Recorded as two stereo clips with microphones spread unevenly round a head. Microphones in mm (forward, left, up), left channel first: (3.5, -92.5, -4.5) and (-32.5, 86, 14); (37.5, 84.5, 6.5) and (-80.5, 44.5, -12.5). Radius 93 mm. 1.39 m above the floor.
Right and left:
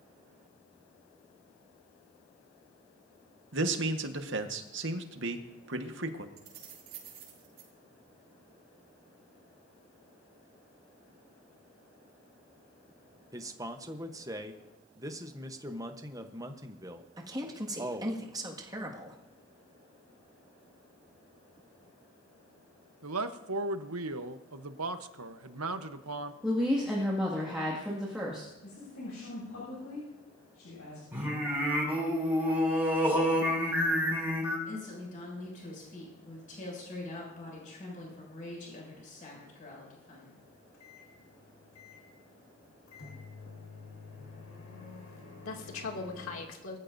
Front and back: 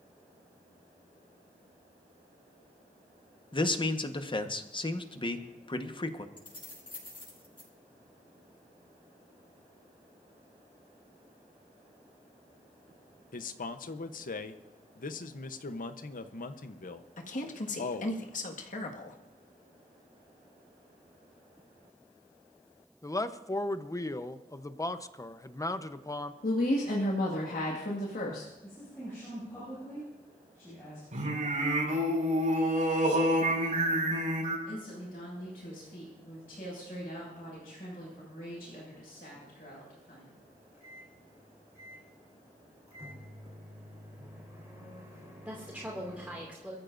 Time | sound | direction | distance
3.5 | a man speaking | 70° left | 1.3 m
6.4 | keys jangling | 65° left | 5.5 m
13.3 | a man speaking | 25° left | 0.9 m
17.2 | a woman speaking | 30° left | 1.8 m
23.0 | a man speaking | 85° left | 0.9 m
26.4 | a woman speaking | 15° left | 2.0 m
28.6 | a woman speaking | 60° right | 6.5 m
31.1 | singing | straight behind | 6 m
34.7 | a woman speaking | 30° right | 6.5 m
40.4 | a microwave | 85° right | 4.5 m
45.5 | a woman speaking | 80° right | 2.5 m